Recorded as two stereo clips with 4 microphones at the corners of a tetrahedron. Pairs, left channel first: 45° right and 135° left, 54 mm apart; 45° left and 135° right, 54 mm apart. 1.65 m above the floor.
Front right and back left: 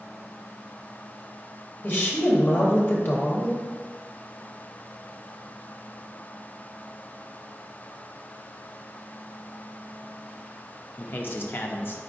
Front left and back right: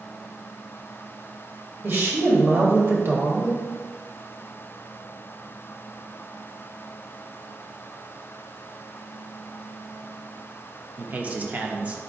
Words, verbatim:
Is she in love with the dog? He paced his cabins.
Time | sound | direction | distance
1.8 | a woman speaking | 95° right | 1.2 m
11.0 | a man speaking | 80° right | 0.6 m